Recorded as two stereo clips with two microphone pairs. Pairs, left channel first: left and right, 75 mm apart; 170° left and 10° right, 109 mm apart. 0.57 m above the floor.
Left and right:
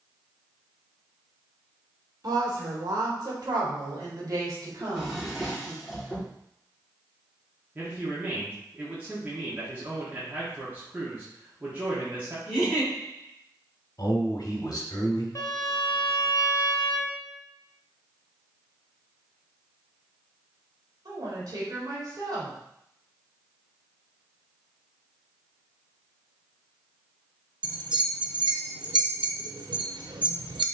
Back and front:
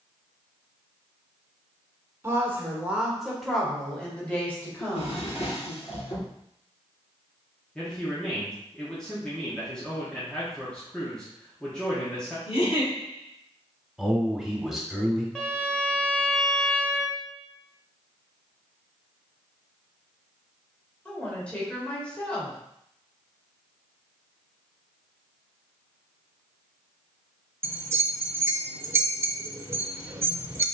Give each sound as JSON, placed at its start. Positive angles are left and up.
{"t": 2.2, "sound": "a woman speaking", "azimuth_deg": -70, "distance_m": 1.4}
{"t": 4.8, "sound": "a drawer", "azimuth_deg": 180, "distance_m": 2.5}
{"t": 7.8, "sound": "a man speaking", "azimuth_deg": -115, "distance_m": 1.3}
{"t": 12.5, "sound": "a giggle", "azimuth_deg": 170, "distance_m": 2.0}
{"t": 14.0, "sound": "a man speaking", "azimuth_deg": 80, "distance_m": 1.3}
{"t": 15.3, "sound": "a violin", "azimuth_deg": 90, "distance_m": 1.4}
{"t": 21.1, "sound": "a woman speaking", "azimuth_deg": -110, "distance_m": 1.7}
{"t": 27.6, "sound": "a bell", "azimuth_deg": -80, "distance_m": 0.5}